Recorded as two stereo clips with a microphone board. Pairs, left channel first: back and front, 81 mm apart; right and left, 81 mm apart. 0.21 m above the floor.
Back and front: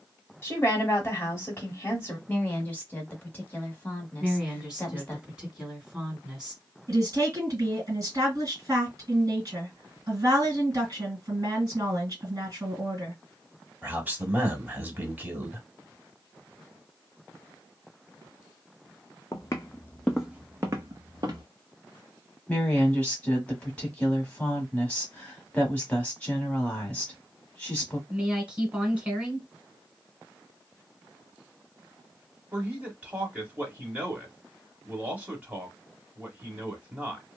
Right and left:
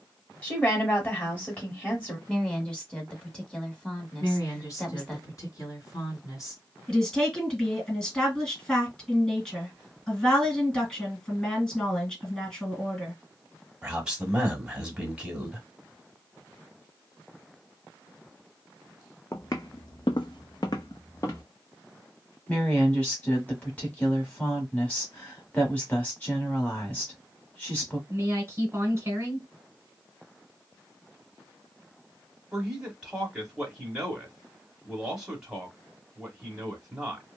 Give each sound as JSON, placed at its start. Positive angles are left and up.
{"t": 0.4, "sound": "a woman speaking", "azimuth_deg": -145, "distance_m": 1.2}
{"t": 2.3, "sound": "a woman speaking", "azimuth_deg": -150, "distance_m": 1.0}
{"t": 4.2, "sound": "a woman speaking", "azimuth_deg": -75, "distance_m": 2.0}
{"t": 6.9, "sound": "a woman speaking", "azimuth_deg": -15, "distance_m": 2.0}
{"t": 13.8, "sound": "a man speaking", "azimuth_deg": 30, "distance_m": 1.0}
{"t": 19.3, "sound": "footsteps", "azimuth_deg": -140, "distance_m": 0.7}
{"t": 22.5, "sound": "a woman speaking", "azimuth_deg": -130, "distance_m": 1.1}
{"t": 28.1, "sound": "a woman speaking", "azimuth_deg": 75, "distance_m": 1.3}
{"t": 32.5, "sound": "a man speaking", "azimuth_deg": 15, "distance_m": 1.0}